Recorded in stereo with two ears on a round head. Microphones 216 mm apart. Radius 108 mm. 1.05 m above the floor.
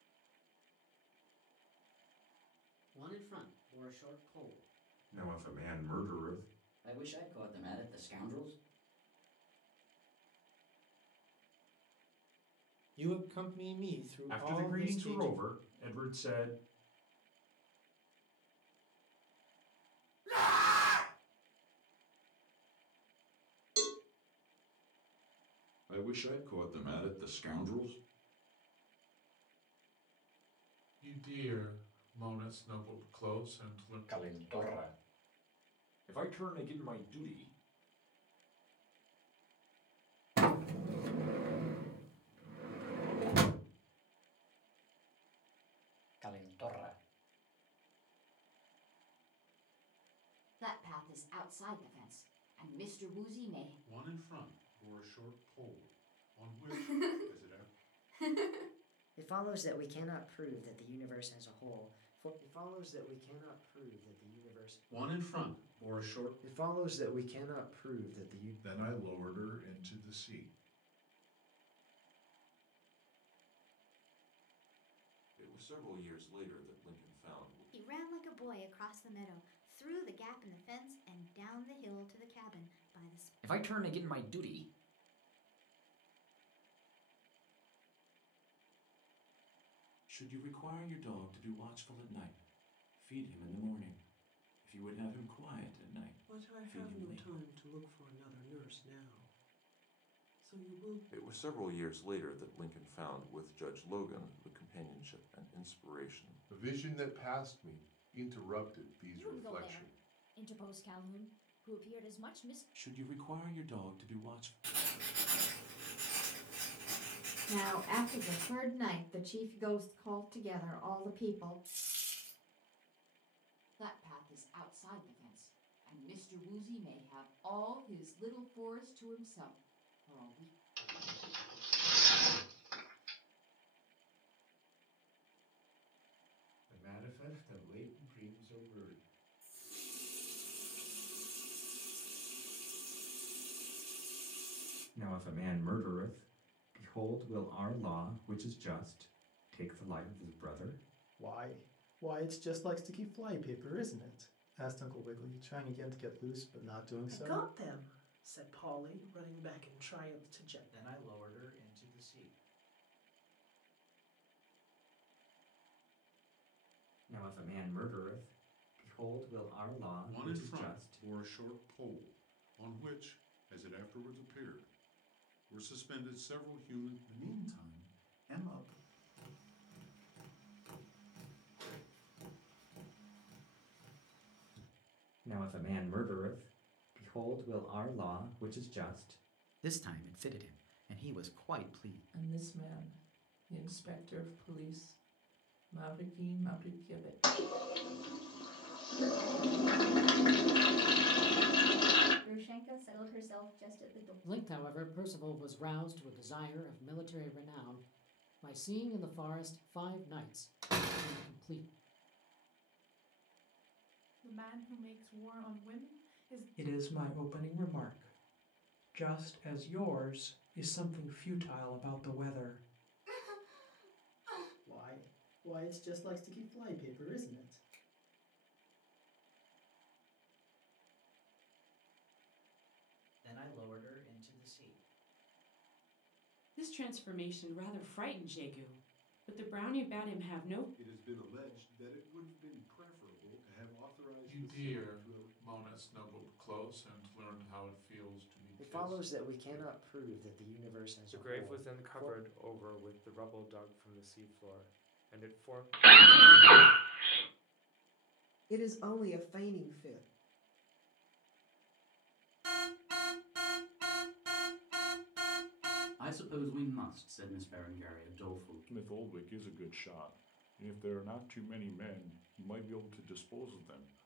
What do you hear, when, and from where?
2.9 s a man speaking: 25° right (ahead or behind), 1.1 m; by 5.0 s 80° right, 1.3 m
5.1 s a man speaking: 75° right (ahead or behind), 1.8 m
6.8 s a man speaking: 50° right (ahead or behind), 1.4 m
13.0 s a man speaking: 25° right (ahead or behind), 0.7 m
14.3 s a man speaking: 25° right (ahead or behind), 1.3 m
20.3 s a scream: 55° right (ahead or behind), 1.5 m
23.8 s a cowbell: 65° right (ahead or behind), 1.6 m
25.9 s a man speaking: 75° right (ahead or behind), 1.4 m
31.0 s a man speaking: 75° right (ahead or behind), 2 m
34.1 s a man speaking: 5° right (ahead or behind), 1.5 m
36.1 s a man speaking: 5° left (ahead or behind), 1.3 m
40.4 s a sliding door: 40° right (ahead or behind), 0.7 m
46.2 s a man speaking: centre (ahead or behind), 0.7 m
50.6 s a woman speaking: 45° right (ahead or behind), 0.9 m
53.9 s a man speaking: 60° right (ahead or behind), 1.8 m
56.7 s a giggle: 80° right, 1.7 m
59.2 s a man speaking: 45° left (ahead or behind), 0.6 m
62.4 s a man speaking: 70° right (ahead or behind), 1.2 m
64.9 s a man speaking: 75° right (ahead or behind), 2 m
66.4 s a man speaking: 40° right (ahead or behind), 0.6 m
68.6 s a man speaking: 45° right (ahead or behind), 1.0 m
75.4 s a man speaking: 35° right (ahead or behind), 1.7 m
77.7 s a woman speaking: 45° left (ahead or behind), 0.6 m
83.4 s a man speaking: 65° right (ahead or behind), 0.7 m
90.1 s a man speaking: 30° left (ahead or behind), 0.9 m
96.3 s a woman speaking: 30° right (ahead or behind), 0.9 m
101.1 s a man speaking: 10° left (ahead or behind), 0.5 m
106.5 s a man speaking: 15° right (ahead or behind), 1.0 m
109.2 s a woman speaking: 20° left (ahead or behind), 0.5 m
112.8 s a man speaking: 25° right (ahead or behind), 0.5 m
114.6 s writing: 50° right (ahead or behind), 1.5 m
117.5 s a woman speaking: 10° right (ahead or behind), 0.7 m
121.7 s a dropped coin: 10° right (ahead or behind), 1.0 m
123.8 s a woman speaking: 20° right (ahead or behind), 0.8 m
130.8 s tearing paper: 75° right (ahead or behind), 2 m
136.7 s a man speaking: 75° right (ahead or behind), 2 m
139.4 s a running tap: 25° right (ahead or behind), 1.4 m
144.9 s a man speaking: 55° right (ahead or behind), 2.0 m
151.2 s a man speaking: centre (ahead or behind), 1.0 m
157.1 s a woman speaking: 60° right (ahead or behind), 1.4 m
160.7 s a man speaking: 80° right, 2.5 m
167.1 s a man speaking: 80° right, 1.9 m
170.1 s a man speaking: 55° right (ahead or behind), 0.8 m
177.1 s a man speaking: 75° right (ahead or behind), 1.8 m
178.7 s tapping: 75° right (ahead or behind), 1.0 m
185.2 s a man speaking: 20° right (ahead or behind), 0.6 m
189.6 s a man speaking: 60° right (ahead or behind), 0.5 m
192.1 s a woman speaking: 45° right (ahead or behind), 1.7 m
197.2 s a toilet flushing: 20° left (ahead or behind), 0.6 m
202.2 s a woman speaking: 50° right (ahead or behind), 0.9 m
204.2 s a man speaking: 15° left (ahead or behind), 0.5 m
210.6 s a door slam: 15° right (ahead or behind), 0.6 m
214.2 s a woman speaking: 5° right (ahead or behind), 0.9 m
216.6 s a woman speaking: 40° left (ahead or behind), 1.0 m
223.1 s a gasp: 70° right (ahead or behind), 2 m
224.7 s a man speaking: 40° left (ahead or behind), 1.0 m
227.7 s a finger snap: 20° right (ahead or behind), 1.5 m
233.2 s a man speaking: 70° right (ahead or behind), 2.0 m
236.6 s a woman speaking: 30° left (ahead or behind), 0.8 m
240.8 s a man speaking: 75° right (ahead or behind), 1.5 m
244.3 s a man speaking: centre (ahead or behind), 1.8 m
248.6 s a man speaking: 20° right (ahead or behind), 0.6 m
251.1 s a man speaking: centre (ahead or behind), 0.6 m
255.7 s a scream: 40° right (ahead or behind), 1.0 m
258.5 s a woman speaking: 15° left (ahead or behind), 0.5 m
262.4 s an alarm: 75° right (ahead or behind), 1.2 m
266.0 s a man speaking: 30° right (ahead or behind), 1.5 m
268.7 s a man speaking: 5° left (ahead or behind), 0.5 m